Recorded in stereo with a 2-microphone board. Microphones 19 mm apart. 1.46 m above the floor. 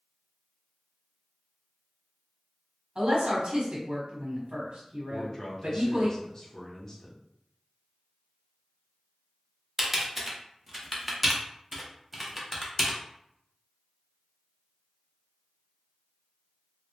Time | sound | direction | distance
3.0 | a woman speaking | 70° right (ahead or behind) | 1.1 m
5.1 | a man speaking | 25° left (ahead or behind) | 0.7 m
9.8 | typing on a keyboard | 10° right (ahead or behind) | 0.5 m